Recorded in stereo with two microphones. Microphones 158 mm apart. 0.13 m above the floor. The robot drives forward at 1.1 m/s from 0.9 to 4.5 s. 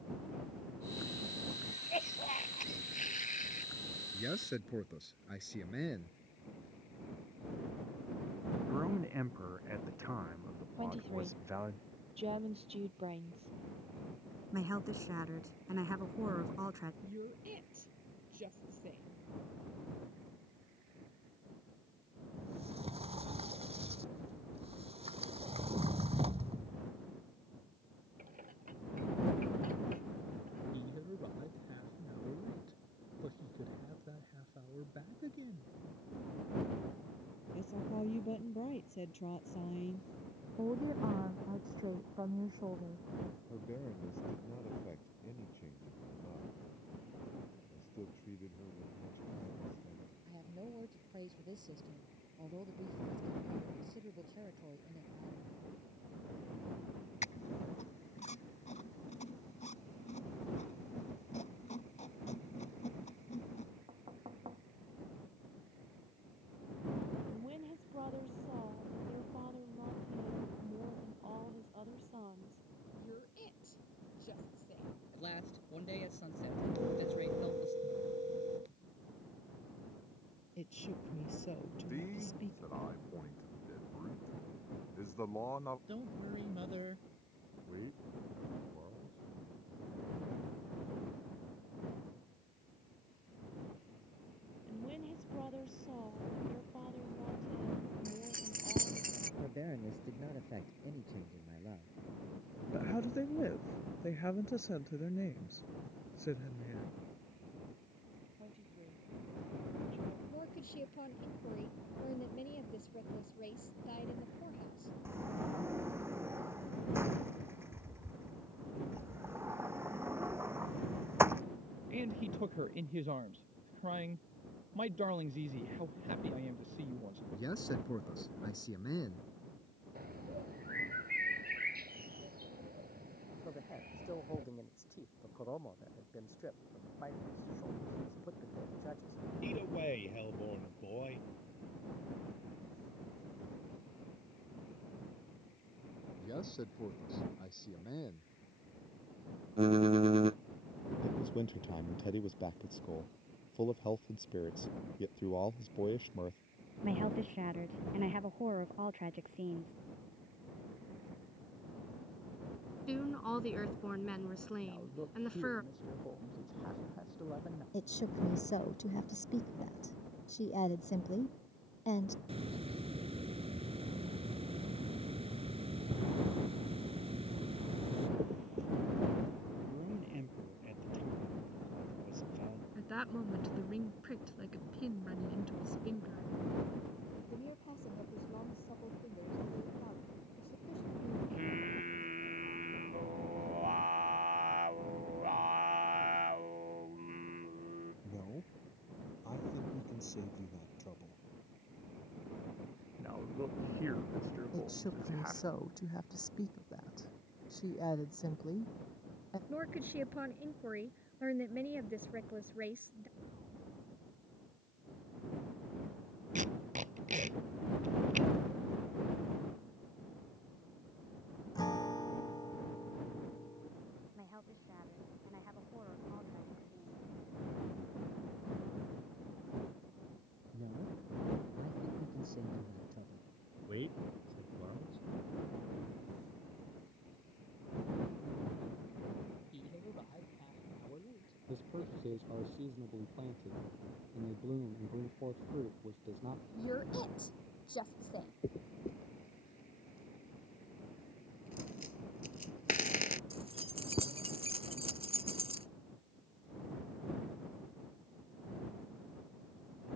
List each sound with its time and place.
1.5 s a cough: 45° left (ahead or behind); by 3.7 s 60° left (ahead or behind)
4.1 s a man speaking: centre (ahead or behind)
8.7 s a man speaking: 15° right (ahead or behind)
10.8 s a woman speaking: 40° right (ahead or behind)
14.5 s a woman speaking: 20° right (ahead or behind)
17.0 s a woman speaking: 70° right (ahead or behind)
22.4 s a sliding door: 40° right (ahead or behind)
28.2 s dishes clattering: 65° right (ahead or behind)
30.7 s a man speaking: 30° right (ahead or behind)
37.5 s a woman speaking: 45° left (ahead or behind)
40.6 s a woman speaking: 30° right (ahead or behind)
43.5 s a man speaking: 20° left (ahead or behind)
50.2 s a woman speaking: 30° right (ahead or behind)
57.2 s a squeak: 50° left (ahead or behind)
63.9 s knocking: 45° right (ahead or behind)
67.3 s a woman speaking: 45° right (ahead or behind)
73.0 s a woman speaking: 70° left (ahead or behind)
75.1 s a man speaking: 45° left (ahead or behind)
76.8 s a phone ringing: 50° right (ahead or behind)
80.6 s a woman speaking: 50° left (ahead or behind)
81.9 s a man speaking: 15° left (ahead or behind)
85.9 s a man speaking: 40° right (ahead or behind)
87.7 s a man speaking: 30° right (ahead or behind)
94.7 s a woman speaking: 5° right (ahead or behind)
98.0 s keys jangling: 70° right (ahead or behind)
99.4 s a man speaking: 25° right (ahead or behind)
102.7 s a woman speaking: 20° left (ahead or behind)
108.4 s a woman speaking: 45° right (ahead or behind)
110.3 s a woman speaking: 70° left (ahead or behind)
115.0 s a sliding door: 15° right (ahead or behind)
121.9 s a man speaking: 55° right (ahead or behind)
127.3 s a man speaking: 25° left (ahead or behind)
129.9 s a bird: 85° right
133.4 s a man speaking: 15° left (ahead or behind)
139.4 s a man speaking: 65° left (ahead or behind)
146.2 s a man speaking: 30° left (ahead or behind)
149.6 s typing on a keyboard: 45° right (ahead or behind)
151.0 s a man speaking: 30° left (ahead or behind)
156.8 s a woman speaking: 55° right (ahead or behind)
162.9 s a woman speaking: 5° left (ahead or behind)
164.6 s a man speaking: 5° right (ahead or behind)
167.7 s a woman speaking: 50° left (ahead or behind)
172.3 s a hiss: 45° right (ahead or behind)
178.2 s a dropped coin: 55° right (ahead or behind)
179.7 s a man speaking: 60° right (ahead or behind)
182.8 s a woman speaking: 5° right (ahead or behind)
187.3 s a woman speaking: 40° left (ahead or behind)
191.3 s singing: 65° right (ahead or behind)
198.0 s a man speaking: 20° left (ahead or behind)
203.0 s a man speaking: 20° right (ahead or behind)
204.5 s a woman speaking: 25° left (ahead or behind)
209.5 s a woman speaking: 15° right (ahead or behind)
213.2 s an explosion: 40° right (ahead or behind)
216.3 s tape being pulled: 55° right (ahead or behind)
221.6 s a guitar: 25° left (ahead or behind)
224.2 s a woman speaking: 20° right (ahead or behind)
230.5 s a man speaking: 70° right (ahead or behind)
233.7 s a man speaking: 35° right (ahead or behind)
239.5 s a man speaking: 35° left (ahead or behind)
241.5 s a man speaking: 50° right (ahead or behind)
246.6 s a woman speaking: 30° left (ahead or behind)
248.4 s a dropped coin: 60° left (ahead or behind)
253.3 s keys jangling: 40° right (ahead or behind)